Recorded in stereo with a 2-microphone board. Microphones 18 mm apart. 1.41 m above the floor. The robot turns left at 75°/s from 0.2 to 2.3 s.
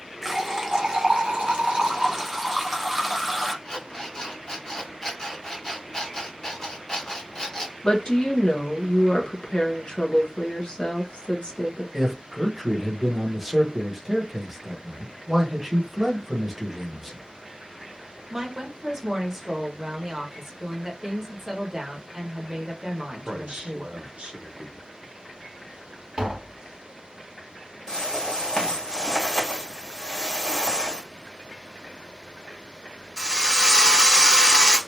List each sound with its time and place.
0.2 s a running tap: 5° right, 0.8 m; by 3.5 s 160° right, 0.8 m
3.6 s an alarm clock: 45° left (ahead or behind), 1.4 m
7.8 s a woman speaking: 70° left (ahead or behind), 1.1 m
11.9 s a man speaking: 10° right (ahead or behind), 1.3 m
18.3 s a woman speaking: 25° right (ahead or behind), 1.2 m
23.2 s a man speaking: 85° right, 0.9 m
26.2 s tapping: 50° right (ahead or behind), 1.2 m
27.9 s a whoosh: 35° left (ahead or behind), 1.7 m
33.2 s a drill: 40° left (ahead or behind), 2.0 m